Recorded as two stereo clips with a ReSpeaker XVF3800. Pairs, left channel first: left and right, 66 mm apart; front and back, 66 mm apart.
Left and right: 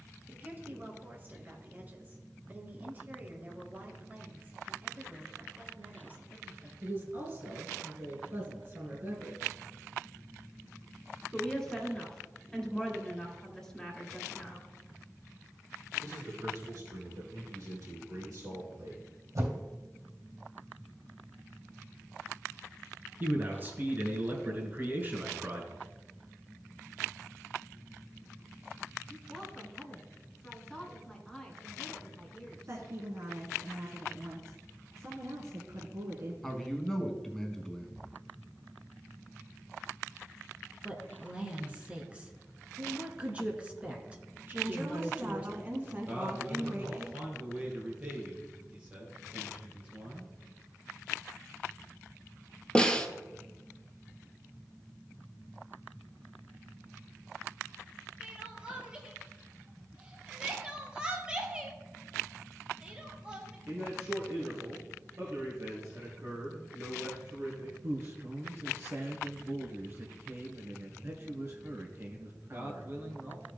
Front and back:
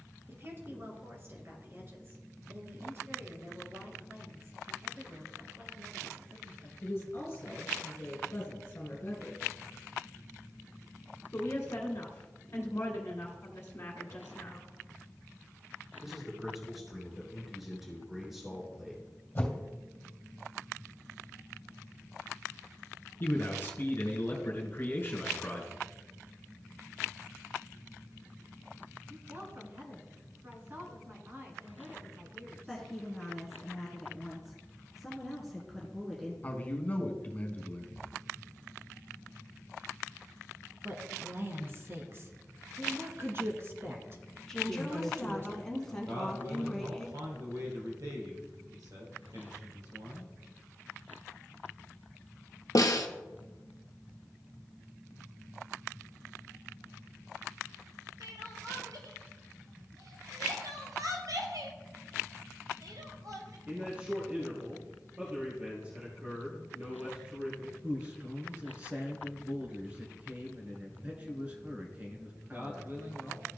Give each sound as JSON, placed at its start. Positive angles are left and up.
{"t": 0.3, "sound": "a woman speaking", "azimuth_deg": -140, "distance_m": 3.0}
{"t": 6.8, "sound": "a woman speaking", "azimuth_deg": -45, "distance_m": 2.5}
{"t": 11.3, "sound": "a woman speaking", "azimuth_deg": 15, "distance_m": 1.6}
{"t": 16.0, "sound": "a man speaking", "azimuth_deg": -95, "distance_m": 3.0}
{"t": 19.4, "sound": "a whoosh", "azimuth_deg": -60, "distance_m": 3.0}
{"t": 23.2, "sound": "a man speaking", "azimuth_deg": -45, "distance_m": 2.5}
{"t": 29.1, "sound": "a woman speaking", "azimuth_deg": 170, "distance_m": 2.0}
{"t": 32.7, "sound": "a woman speaking", "azimuth_deg": -95, "distance_m": 1.5}
{"t": 36.4, "sound": "a man speaking", "azimuth_deg": 15, "distance_m": 1.1}
{"t": 40.8, "sound": "a woman speaking", "azimuth_deg": -155, "distance_m": 1.7}
{"t": 44.5, "sound": "a woman speaking", "azimuth_deg": -75, "distance_m": 1.4}
{"t": 46.1, "sound": "a man speaking", "azimuth_deg": -160, "distance_m": 3.0}
{"t": 52.8, "sound": "a snare drum", "azimuth_deg": 15, "distance_m": 1.2}
{"t": 58.2, "sound": "crying", "azimuth_deg": -165, "distance_m": 1.3}
{"t": 63.7, "sound": "a man speaking", "azimuth_deg": -125, "distance_m": 2.5}
{"t": 67.8, "sound": "a man speaking", "azimuth_deg": -120, "distance_m": 2.5}
{"t": 72.5, "sound": "a man speaking", "azimuth_deg": -130, "distance_m": 2.5}